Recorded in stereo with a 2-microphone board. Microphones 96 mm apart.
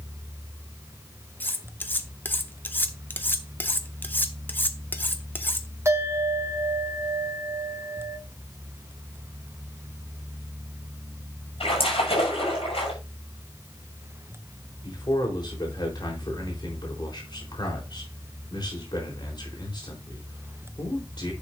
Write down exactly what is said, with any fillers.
Before Elizabeth had time for anything but a blush of surprise, Missus Bennet answered instantly, "Oh, dear,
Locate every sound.
1.4 s cutlery clinking: 20° left (ahead or behind), 1.0 m
5.8 s a bell: 30° right (ahead or behind), 1.8 m
11.6 s a splash: 85° left, 7.5 m
14.8 s a man speaking: 50° left (ahead or behind), 4 m